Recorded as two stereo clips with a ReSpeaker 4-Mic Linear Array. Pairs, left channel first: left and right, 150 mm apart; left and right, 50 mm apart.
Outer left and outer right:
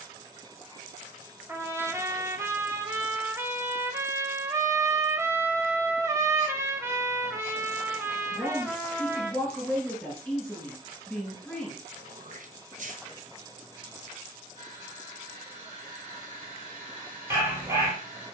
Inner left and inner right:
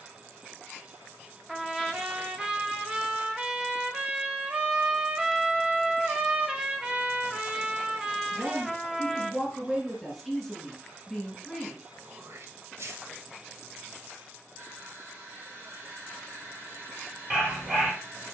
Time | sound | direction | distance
1.5 | a trumpet | 15° right (ahead or behind) | 1.2 m
8.3 | a woman speaking | centre (ahead or behind) | 3 m
11.9 | throat clearing | 60° right (ahead or behind) | 1.2 m
14.6 | crushing | 55° right (ahead or behind) | 4 m
17.3 | a dog barking | 20° right (ahead or behind) | 3 m